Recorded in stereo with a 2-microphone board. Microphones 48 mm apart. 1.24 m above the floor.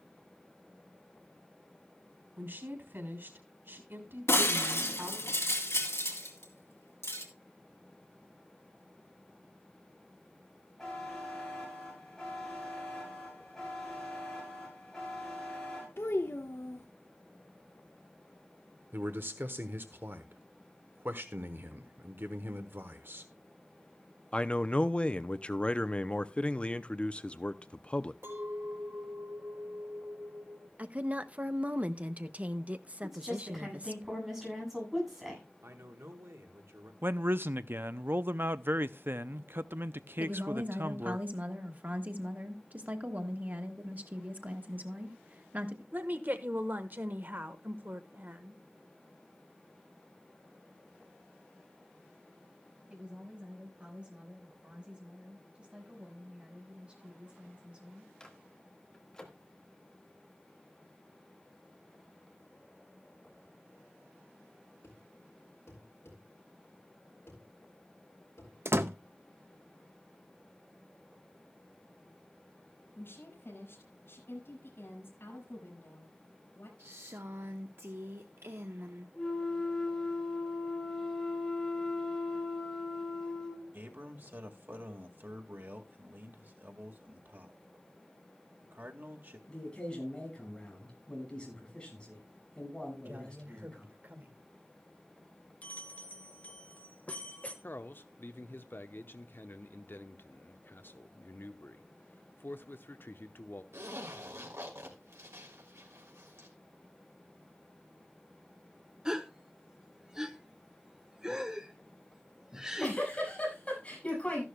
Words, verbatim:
When she had finished, she emptied the remains out They were discussing his plight, questioning him and giving him advice. I know no way in which a writer may more fittingly introduce his work to the public. I could not for a moment entertain Dick's supposition. It's just the kind of thing poor Mister Ansel would say. I know no way in which a... When risen again, roll them out very thin, cut them into cakes with a tumbler. Polly's mother or Phronsie mother, just like a woman, he added with a mischievous glance at his wife. Not to... Let me get you a lunch anyhow, implored Anne. It was always either Polly's mother or Phronsie mother, just like a woman, he added with a mischievous glance at his wife. When she had finished, she emptied the ends out of the window. What? Shanti in. Abram set a foot on the third rail and leaned his elbows on the top. The Cardinal ch- The occasion may come round when a decent proficiency in one would rest in her coming. Charles, leaving his baggage and cannon in Dennington Castle near Newbury, forthwith retreated to Walton. You're quite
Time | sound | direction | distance
2.4 | a woman speaking | 50° right (ahead or behind) | 3.5 m
4.3 | breaking glass | 70° left (ahead or behind) | 2.5 m
10.8 | a buzzer | 5° left (ahead or behind) | 9 m
16.0 | a child speaking | 60° left (ahead or behind) | 0.6 m
18.9 | a man speaking | 50° right (ahead or behind) | 1.0 m
24.3 | a man speaking | 25° left (ahead or behind) | 0.6 m
28.2 | a clink | 75° right (ahead or behind) | 3 m
30.8 | a woman speaking | 30° right (ahead or behind) | 0.7 m
33.0 | a woman speaking | 10° right (ahead or behind) | 7.5 m
35.6 | a man speaking | 65° right (ahead or behind) | 1.4 m
37.0 | a man speaking | 50° right (ahead or behind) | 0.5 m
40.2 | a woman speaking | 35° right (ahead or behind) | 1.5 m
45.9 | a woman speaking | 40° right (ahead or behind) | 1.3 m
52.9 | a woman speaking | 25° right (ahead or behind) | 5 m
58.2 | a microwave | 15° left (ahead or behind) | 1.7 m
64.8 | a thud | 60° left (ahead or behind) | 6 m
68.7 | a door slam | 60° right (ahead or behind) | 0.6 m
73.0 | a woman speaking | 55° left (ahead or behind) | 6 m
76.8 | a woman speaking | 60° right (ahead or behind) | 0.8 m
79.2 | a flute | 15° left (ahead or behind) | 2.5 m
83.7 | a man speaking | 45° right (ahead or behind) | 1.9 m
89.5 | a man speaking | 20° left (ahead or behind) | 6 m
93.0 | a man speaking | 45° right (ahead or behind) | 2 m
95.6 | a bell | 35° left (ahead or behind) | 1.2 m
97.6 | a man speaking | 45° left (ahead or behind) | 0.8 m
103.7 | a zipper | 80° right | 3 m
109.0 | a gasp | 15° right (ahead or behind) | 1.1 m
112.5 | a giggle | 25° left (ahead or behind) | 6 m